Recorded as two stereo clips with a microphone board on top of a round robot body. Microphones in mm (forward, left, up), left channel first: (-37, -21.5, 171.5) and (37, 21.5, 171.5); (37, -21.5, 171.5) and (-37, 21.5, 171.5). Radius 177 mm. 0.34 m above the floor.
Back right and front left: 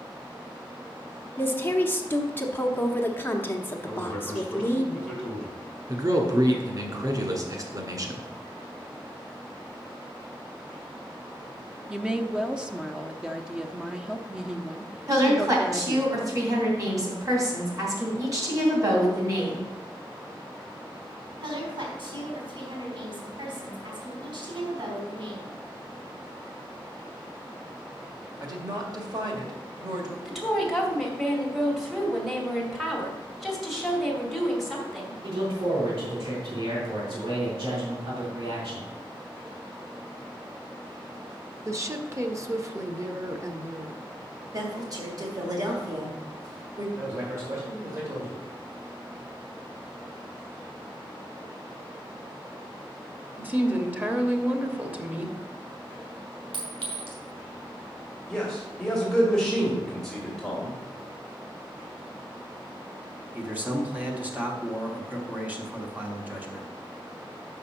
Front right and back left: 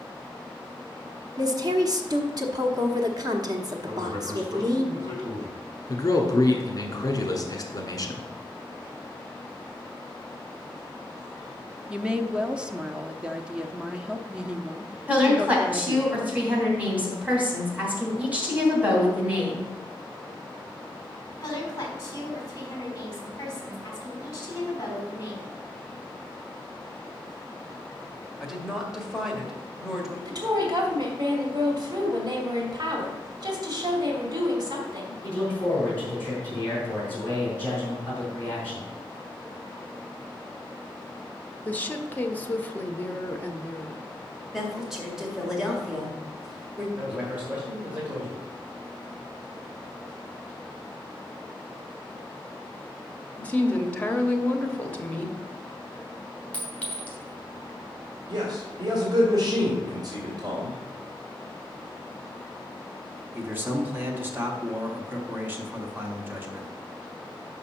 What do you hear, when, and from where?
1.4 s a woman speaking: 150° left, 1.5 m
3.8 s a man speaking: 110° left, 4.5 m
5.9 s a man speaking: 5° right, 1.7 m
11.9 s a woman speaking: 95° left, 0.9 m
15.1 s a woman speaking: 80° left, 3 m
21.4 s a woman speaking: 20° left, 4 m
28.4 s a woman speaking: 65° left, 2 m
30.2 s a woman speaking: 115° left, 2.5 m
35.2 s a man speaking: 40° left, 4 m
41.6 s a woman speaking: 20° left, 1.2 m
44.5 s a woman speaking: 65° left, 1.9 m
47.0 s a man speaking: 80° left, 2 m
53.4 s a woman speaking: 5° left, 1.3 m
56.5 s a clink: 40° left, 2.5 m
58.3 s a man speaking: 125° left, 2.5 m
63.3 s a man speaking: 95° left, 1.5 m